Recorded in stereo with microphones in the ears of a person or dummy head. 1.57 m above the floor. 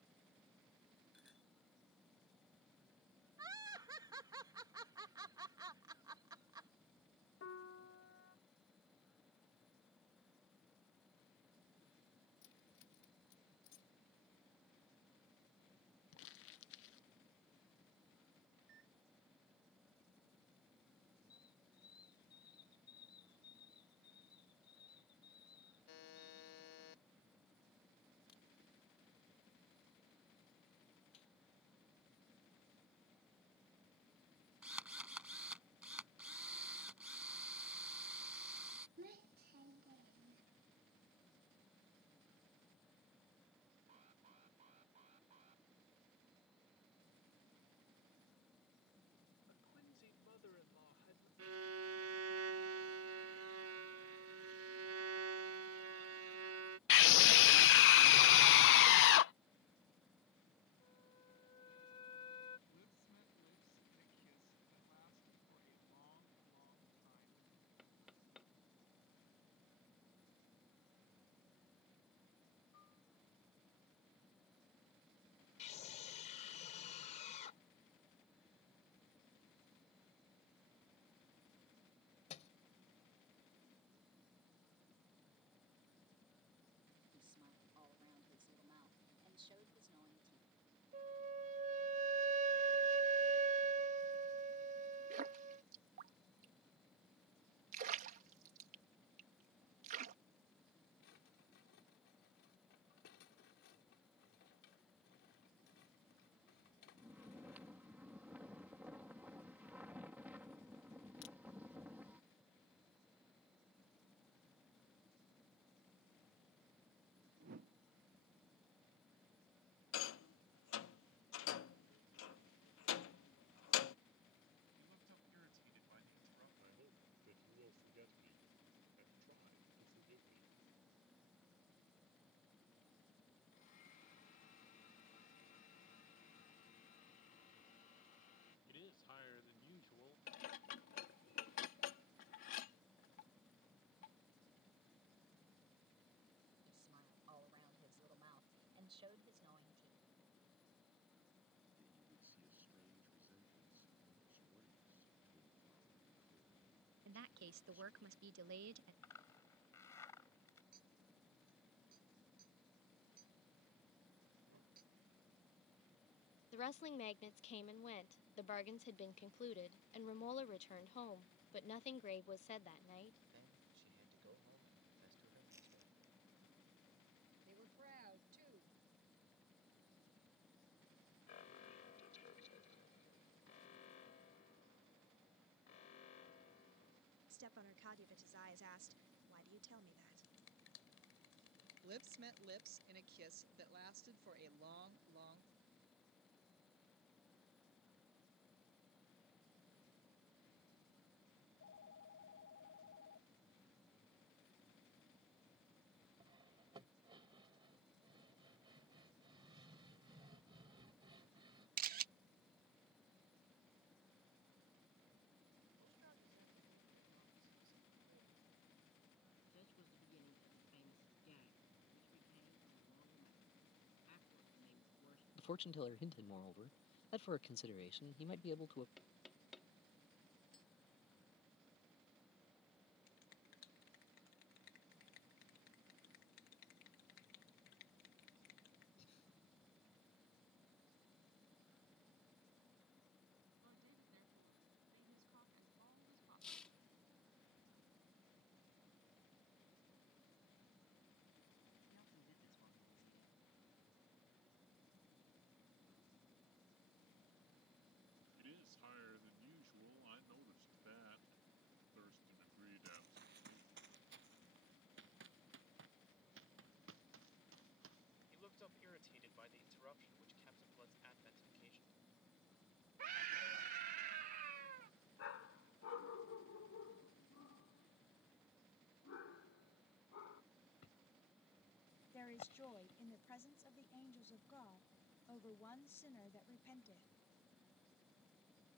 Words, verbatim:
Mother-in-law had showed his gnawing teeth. It is higher than usual. He smiled all around his little mouth and showed his gnawing teeth. You would see a strange resemblance in his voice. In that case, the work must be delayed at The wrestling magnates came and went, the bargains had been concluded, and Romola returned home, but nothing grave was said that night. Then she had to go home and confess to her mistress. They were proud, too. Stepan Arkadyevich's eyes asked, "Why do you tell me that?" Lips met lips in a kiss that lasted for a long, long was the beginning of the famous gag, which became a memorable method. Afterwards, the name was worshipped. The fortune teller hinted, moreover, that for a consideration he might be able to. It is higher than usual, I noticed that. Thurston agreed absently. He looked up irritated by the interruption which Captain Blood's advent occasioned. There is joy in the presence of the angels of God over one sinner that repenteth.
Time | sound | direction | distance
1.1 | a bicycle bell | centre (ahead or behind) | ?
3.4 | laughter | 25° right (ahead or behind) | ?
7.4 | a piano | 85° left | ?
12.4 | keys jangling | 75° left (ahead or behind) | ?
16.1 | crumpling | 75° left (ahead or behind) | ?
18.6 | a microwave | 70° right (ahead or behind) | ?
21.3 | a squeak | 25° left (ahead or behind) | ?
25.9 | a buzzer | 55° left (ahead or behind) | ?
28.3 | a crack | 25° left (ahead or behind) | ?
31.1 | frying | 35° left (ahead or behind) | ?
34.6 | a drill | 10° right (ahead or behind) | ?
39.0 | a child speaking | 55° right (ahead or behind) | ?
43.9 | an alarm | 40° right (ahead or behind) | ?
49.5 | a woman speaking | 85° left | ?
51.4 | a violin | 75° right (ahead or behind) | ?
56.9 | a scream | 70° left (ahead or behind) | ?
60.8 | a flute | 25° left (ahead or behind) | ?
62.7 | a woman speaking | 50° left (ahead or behind) | ?
67.8 | knocking | 5° right (ahead or behind) | ?
72.7 | a piano | 80° left | ?
75.6 | a scream | 45° left (ahead or behind) | ?
82.3 | a thud | 40° left (ahead or behind) | ?
87.1 | a woman speaking | 20° right (ahead or behind) | ?
90.9 | a flute | 45° right (ahead or behind) | ?
95.1 | a splash | 50° right (ahead or behind) | ?
101.0 | a drawer | 55° left (ahead or behind) | ?
107.0 | snoring | 10° right (ahead or behind) | ?
111.2 | a crack | 75° left (ahead or behind) | ?
117.4 | a whoosh | 50° right (ahead or behind) | ?
119.9 | a rattle | 85° left | ?
124.8 | a man speaking | 80° right | ?
126.6 | a man speaking | 55° right (ahead or behind) | ?
133.5 | a blender | 45° left (ahead or behind) | ?
138.7 | a man speaking | 20° left (ahead or behind) | ?
140.3 | dishes clattering | 40° left (ahead or behind) | ?
146.7 | a woman speaking | 30° right (ahead or behind) | ?
151.8 | a man speaking | 5° right (ahead or behind) | ?
157.1 | a woman speaking | 65° right (ahead or behind) | ?
159.0 | a zipper | 15° left (ahead or behind) | ?
160.7 | a clink | 50° right (ahead or behind) | ?
164.5 | a whoosh | 85° right | ?
166.5 | a woman speaking | 45° left (ahead or behind) | ?
173.3 | a man speaking | 75° right (ahead or behind) | ?
175.5 | crushing | 15° right (ahead or behind) | ?
177.4 | a woman speaking | 45° right (ahead or behind) | ?
181.3 | an alarm | 40° left (ahead or behind) | ?
187.3 | a woman speaking | 65° right (ahead or behind) | ?
190.2 | a finger snap | 85° left | ?
191.8 | a woman speaking | 50° right (ahead or behind) | ?
201.4 | a phone ringing | 80° left | ?
206.2 | cutlery clinking | 30° right (ahead or behind) | ?
211.8 | a camera shutter | 50° right (ahead or behind) | ?
215.8 | a man speaking | 80° right | ?
219.5 | a man speaking | 40° left (ahead or behind) | ?
225.3 | a man speaking | 40° left (ahead or behind) | ?
229.0 | knocking | 5° left (ahead or behind) | ?
230.5 | tapping | 10° left (ahead or behind) | ?
233.1 | a finger snap | 50° left (ahead or behind) | ?
239.0 | breathing | 40° left (ahead or behind) | ?
243.6 | a woman speaking | 90° right | ?
246.4 | tearing paper | 5° left (ahead or behind) | ?
251.9 | a man speaking | 75° left (ahead or behind) | ?
258.4 | a man speaking | 85° right | ?
262.9 | running footsteps | 55° right (ahead or behind) | ?
268.3 | a man speaking | 10° left (ahead or behind) | ?
273.0 | a scream | 55° right (ahead or behind) | ?
275.2 | a dog barking | 70° left (ahead or behind) | ?
280.8 | a thud | 35° left (ahead or behind) | ?
282.1 | a woman speaking | 15° left (ahead or behind) | ?